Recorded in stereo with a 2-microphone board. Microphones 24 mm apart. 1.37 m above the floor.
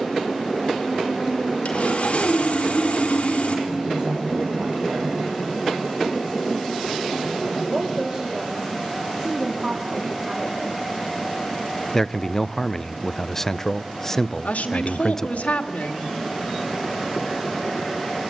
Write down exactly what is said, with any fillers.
There can be no harmony without a central, simple guiding principle. I should be told what is happening.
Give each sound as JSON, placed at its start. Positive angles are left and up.
{"t": 1.6, "sound": "sawing", "side_deg": 60, "distance_m": 4.0}
{"t": 3.7, "sound": "a woman speaking", "side_deg": -55, "distance_m": 8.0}
{"t": 7.7, "sound": "a woman speaking", "side_deg": -40, "distance_m": 3.5}
{"t": 11.9, "sound": "a man speaking", "side_deg": 15, "distance_m": 0.6}
{"t": 14.4, "sound": "a woman speaking", "side_deg": 85, "distance_m": 2.0}